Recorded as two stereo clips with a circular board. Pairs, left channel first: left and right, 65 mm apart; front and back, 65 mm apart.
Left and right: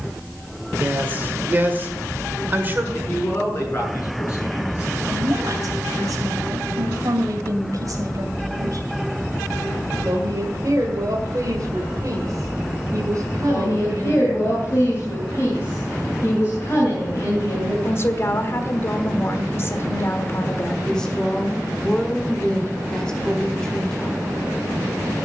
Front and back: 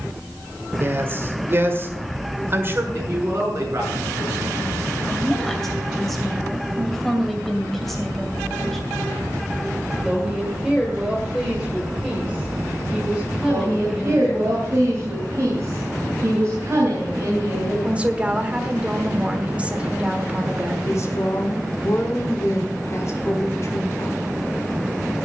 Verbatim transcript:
Yes, yes. I'm sure Piggy will. They brought me food. What? You've formerly been peaceable. Though he appeared well pleased with peace, he was cunning. He appeared well pleased with peace. He was cunning in the When Sir Galahad and Dol Mahorn set him down upon the bed, his strong whirling wind passed over the treetop.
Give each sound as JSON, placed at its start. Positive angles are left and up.
{"t": 0.8, "sound": "a man speaking", "azimuth_deg": -140, "distance_m": 1.9}
{"t": 2.9, "sound": "a woman speaking", "azimuth_deg": 140, "distance_m": 6.5}
{"t": 5.1, "sound": "a woman speaking", "azimuth_deg": -85, "distance_m": 2.5}
{"t": 10.1, "sound": "a woman speaking", "azimuth_deg": -90, "distance_m": 2.0}
{"t": 13.5, "sound": "a woman speaking", "azimuth_deg": 135, "distance_m": 3.5}
{"t": 17.8, "sound": "a woman speaking", "azimuth_deg": 115, "distance_m": 1.3}
{"t": 20.9, "sound": "a woman speaking", "azimuth_deg": 15, "distance_m": 1.8}